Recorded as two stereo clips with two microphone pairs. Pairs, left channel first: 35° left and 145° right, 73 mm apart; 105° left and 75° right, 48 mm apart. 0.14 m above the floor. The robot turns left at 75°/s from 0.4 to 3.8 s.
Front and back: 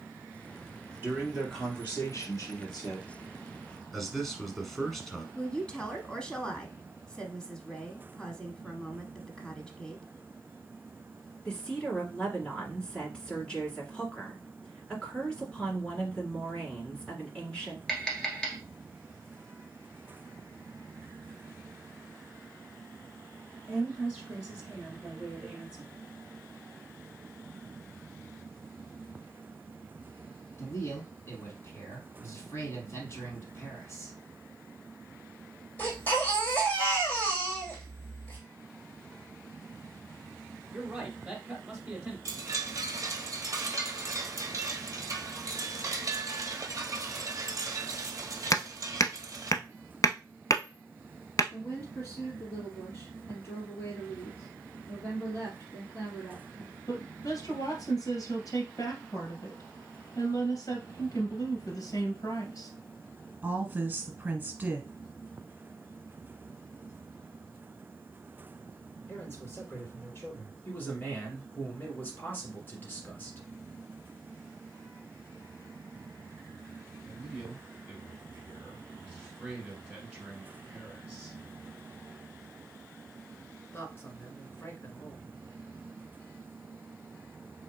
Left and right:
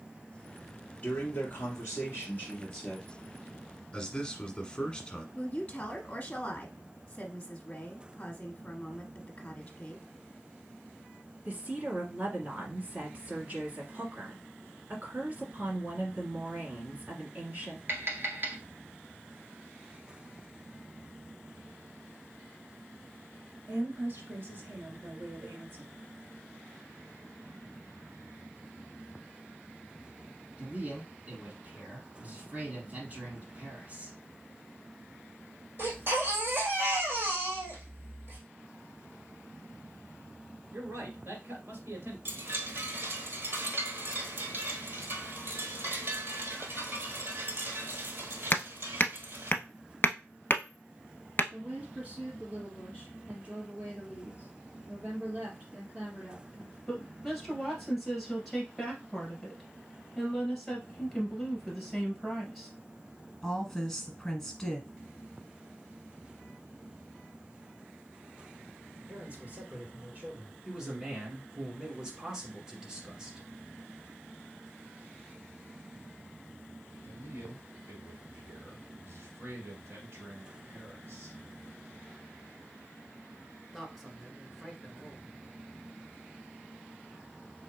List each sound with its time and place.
1.0 s a man speaking: 165° left, 2 m; by 3.1 s 10° left, 2 m
3.9 s a man speaking: 125° left, 1.2 m
5.3 s a woman speaking: 100° left, 1.0 m
11.4 s a woman speaking: 40° right, 1.9 m
17.9 s tapping: 45° right, 1.4 m
23.7 s a woman speaking: 70° right, 1.9 m
30.6 s a man speaking: 20° right, 3.5 m
35.8 s a baby crying: 35° right, 2.5 m
40.7 s a man speaking: 75° right, 2 m
42.2 s a chime: 105° right, 0.9 m
48.5 s hammering: 60° left, 0.8 m
51.5 s a woman speaking: 25° right, 3.5 m
56.9 s a woman speaking: 15° left, 2 m
63.4 s a woman speaking: straight behind, 1.3 m
69.1 s a man speaking: 20° right, 3 m
70.7 s a man speaking: 10° right, 1.5 m
77.0 s a man speaking: 80° right, 2.5 m
83.7 s a man speaking: 15° left, 1.3 m